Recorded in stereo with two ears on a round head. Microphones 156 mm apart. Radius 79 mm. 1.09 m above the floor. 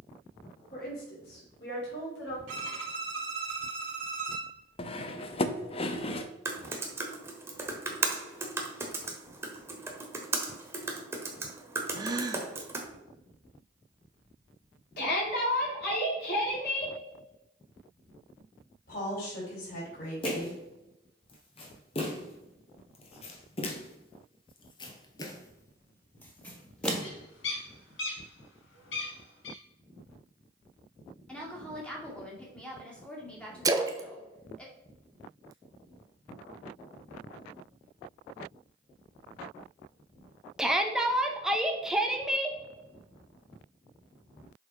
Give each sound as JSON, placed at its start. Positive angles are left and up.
{"t": 0.7, "sound": "a woman speaking", "side_deg": 50, "distance_m": 3.0}
{"t": 2.5, "sound": "a violin", "side_deg": -75, "distance_m": 1.9}
{"t": 4.8, "sound": "cutlery clinking", "side_deg": 30, "distance_m": 0.6}
{"t": 6.5, "sound": "typing on a keyboard", "side_deg": -15, "distance_m": 1.1}
{"t": 11.9, "sound": "a gasp", "side_deg": -25, "distance_m": 0.8}
{"t": 15.0, "sound": "a shout", "side_deg": 55, "distance_m": 3.5}
{"t": 18.9, "sound": "a woman speaking", "side_deg": 45, "distance_m": 4.0}
{"t": 20.2, "sound": "footsteps", "side_deg": 30, "distance_m": 2.5}
{"t": 27.0, "sound": "a bird", "side_deg": 75, "distance_m": 3.0}
{"t": 31.3, "sound": "a woman speaking", "side_deg": 5, "distance_m": 2.0}
{"t": 33.6, "sound": "a splash", "side_deg": -20, "distance_m": 0.8}
{"t": 40.6, "sound": "a shout", "side_deg": -5, "distance_m": 0.9}